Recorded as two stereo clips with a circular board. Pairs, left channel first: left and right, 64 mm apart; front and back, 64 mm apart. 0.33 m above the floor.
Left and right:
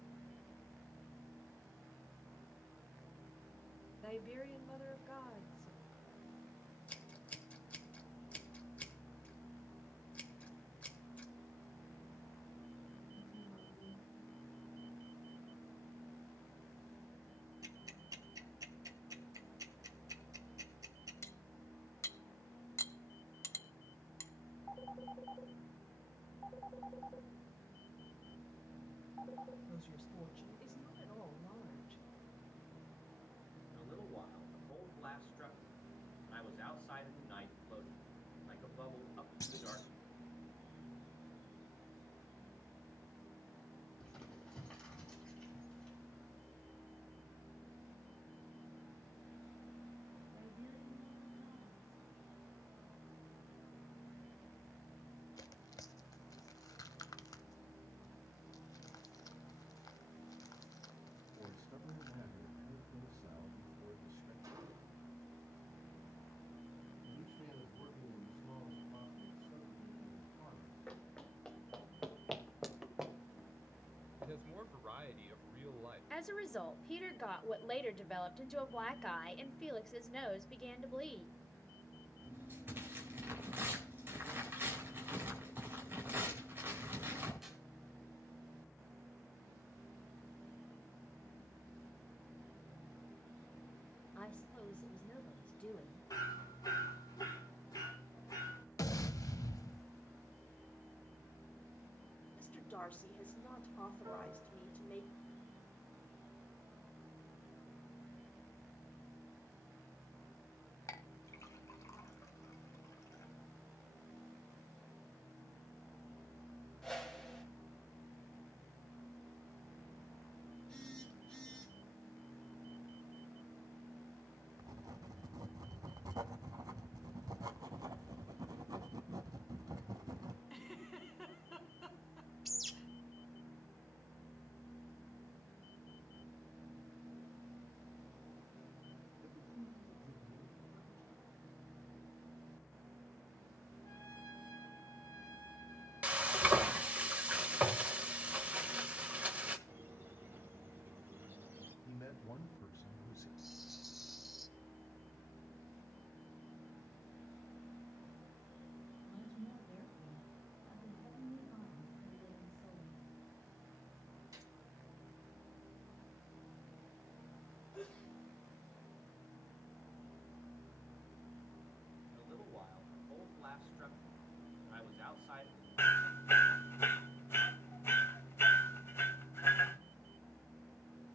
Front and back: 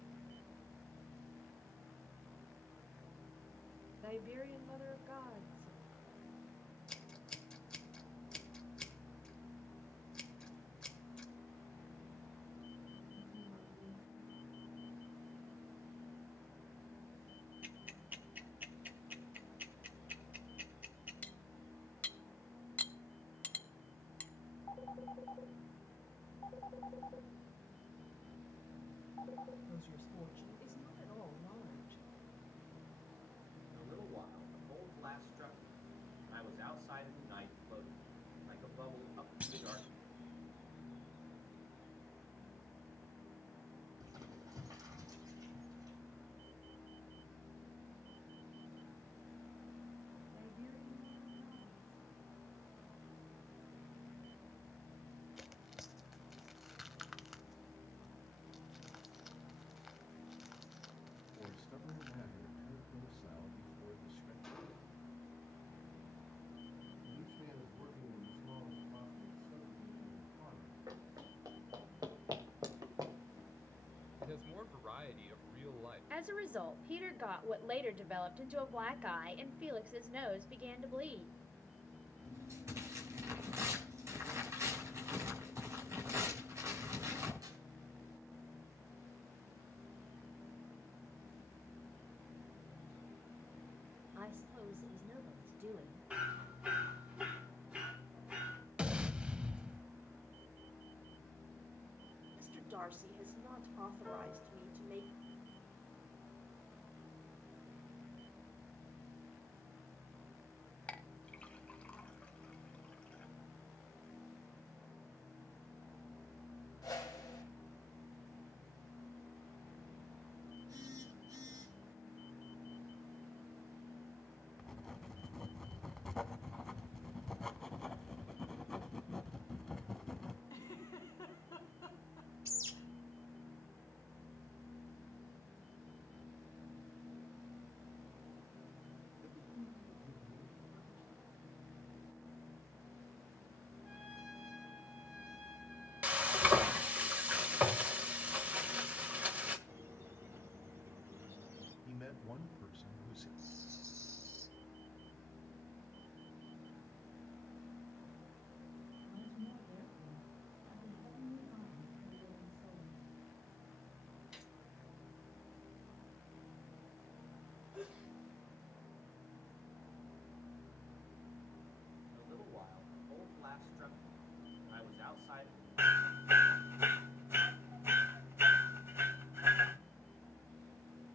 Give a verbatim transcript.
The Iberian Mother of Gods. Hosier's fortune is not at all large. In a little while, a cold blast struck me, and I was outside in the night, floating like a bubble up to the dark. For stubborn ladder could docile before the stretcher. When he began working on the smaller property subdivision in the park, it has more variety of real life. As a result, Peter got what later developed into a black eye, and Felix's nose began to bleed. I suppose it was nobody's doing. Mister Darcy has not authorized me to make Have the children of the world heard of you? He met one person who said, much more, therefore, have the heavenly vines a living soul. In a little while, a cold blast struck me, and I was outside in the night.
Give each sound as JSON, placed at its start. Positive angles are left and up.
{"t": 4.0, "sound": "a woman speaking", "azimuth_deg": 165, "distance_m": 1.2}
{"t": 6.9, "sound": "scissors", "azimuth_deg": 60, "distance_m": 1.4}
{"t": 13.2, "sound": "a woman speaking", "azimuth_deg": 180, "distance_m": 9.0}
{"t": 17.6, "sound": "ticking", "azimuth_deg": -115, "distance_m": 1.1}
{"t": 21.2, "sound": "cutlery clinking", "azimuth_deg": 60, "distance_m": 0.7}
{"t": 24.7, "sound": "a phone ringing", "azimuth_deg": 5, "distance_m": 1.4}
{"t": 29.7, "sound": "a woman speaking", "azimuth_deg": 20, "distance_m": 1.5}
{"t": 33.7, "sound": "a man speaking", "azimuth_deg": 160, "distance_m": 4.0}
{"t": 39.4, "sound": "a clunk", "azimuth_deg": 115, "distance_m": 0.7}
{"t": 44.0, "sound": "crumpling", "azimuth_deg": 170, "distance_m": 6.5}
{"t": 50.3, "sound": "a woman speaking", "azimuth_deg": -135, "distance_m": 7.5}
{"t": 55.4, "sound": "tearing paper", "azimuth_deg": 95, "distance_m": 0.5}
{"t": 61.4, "sound": "a man speaking", "azimuth_deg": -85, "distance_m": 2.5}
{"t": 64.4, "sound": "a gunshot", "azimuth_deg": -85, "distance_m": 3.0}
{"t": 67.0, "sound": "a man speaking", "azimuth_deg": 170, "distance_m": 8.0}
{"t": 70.9, "sound": "running footsteps", "azimuth_deg": 165, "distance_m": 3.0}
{"t": 74.2, "sound": "a man speaking", "azimuth_deg": -125, "distance_m": 0.9}
{"t": 76.1, "sound": "a woman speaking", "azimuth_deg": 165, "distance_m": 0.8}
{"t": 82.2, "sound": "tearing paper", "azimuth_deg": -140, "distance_m": 5.5}
{"t": 87.4, "sound": "tearing paper", "azimuth_deg": -175, "distance_m": 6.0}
{"t": 94.2, "sound": "a woman speaking", "azimuth_deg": 150, "distance_m": 1.3}
{"t": 96.1, "sound": "hammering", "azimuth_deg": 110, "distance_m": 6.0}
{"t": 98.8, "sound": "an explosion", "azimuth_deg": 110, "distance_m": 0.6}
{"t": 102.4, "sound": "a woman speaking", "azimuth_deg": 140, "distance_m": 1.8}
{"t": 104.0, "sound": "a piano", "azimuth_deg": -95, "distance_m": 3.5}
{"t": 110.9, "sound": "a clink", "azimuth_deg": 70, "distance_m": 1.1}
{"t": 116.8, "sound": "a whoosh", "azimuth_deg": 10, "distance_m": 2.5}
{"t": 120.7, "sound": "a phone buzzing", "azimuth_deg": 170, "distance_m": 4.5}
{"t": 124.6, "sound": "writing", "azimuth_deg": -80, "distance_m": 0.8}
{"t": 130.5, "sound": "a giggle", "azimuth_deg": 0, "distance_m": 3.5}
{"t": 132.4, "sound": "a bird", "azimuth_deg": -175, "distance_m": 1.7}
{"t": 139.2, "sound": "a man speaking", "azimuth_deg": -125, "distance_m": 7.0}
{"t": 143.8, "sound": "a trumpet", "azimuth_deg": 115, "distance_m": 6.0}
{"t": 146.0, "sound": "frying", "azimuth_deg": -135, "distance_m": 1.2}
{"t": 149.7, "sound": "a squeak", "azimuth_deg": -135, "distance_m": 0.6}
{"t": 151.8, "sound": "a man speaking", "azimuth_deg": 85, "distance_m": 1.8}
{"t": 153.4, "sound": "a rattle", "azimuth_deg": -170, "distance_m": 0.6}
{"t": 159.1, "sound": "a woman speaking", "azimuth_deg": 165, "distance_m": 3.5}
{"t": 164.3, "sound": "a gunshot", "azimuth_deg": -100, "distance_m": 2.0}
{"t": 167.7, "sound": "a sneeze", "azimuth_deg": 140, "distance_m": 1.2}
{"t": 172.1, "sound": "a man speaking", "azimuth_deg": -155, "distance_m": 3.5}
{"t": 175.8, "sound": "hammering", "azimuth_deg": 140, "distance_m": 0.7}